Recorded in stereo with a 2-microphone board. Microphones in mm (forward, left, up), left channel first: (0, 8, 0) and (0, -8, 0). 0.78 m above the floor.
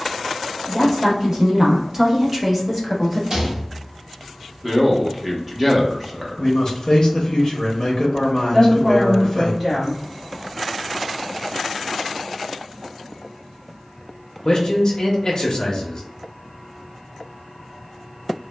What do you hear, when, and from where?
0.7 s a woman speaking: 20° right (ahead or behind), 0.8 m; by 3.2 s 5° right (ahead or behind), 1.2 m
3.3 s a rattle: 30° right (ahead or behind), 0.9 m
4.6 s a man speaking: 15° right (ahead or behind), 0.7 m
6.4 s a man speaking: 40° left (ahead or behind), 0.6 m
8.5 s a woman speaking: 25° right (ahead or behind), 1.3 m
14.4 s a man speaking: 40° left (ahead or behind), 0.6 m